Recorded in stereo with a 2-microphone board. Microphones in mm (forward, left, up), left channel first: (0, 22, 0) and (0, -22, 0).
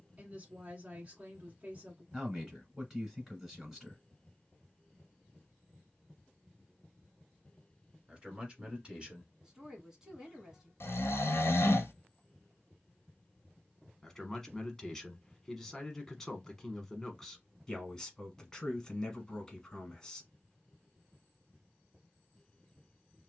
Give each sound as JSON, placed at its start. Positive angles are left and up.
{"t": 0.2, "sound": "a woman speaking", "side_deg": -30, "distance_m": 1.3}
{"t": 2.1, "sound": "a man speaking", "side_deg": -10, "distance_m": 1.9}
{"t": 8.1, "sound": "a man speaking", "side_deg": -25, "distance_m": 1.6}
{"t": 9.4, "sound": "a woman speaking", "side_deg": -15, "distance_m": 1.1}
{"t": 10.8, "sound": "snoring", "side_deg": 65, "distance_m": 0.7}
{"t": 14.0, "sound": "a man speaking", "side_deg": 10, "distance_m": 1.0}
{"t": 17.7, "sound": "a man speaking", "side_deg": 15, "distance_m": 1.3}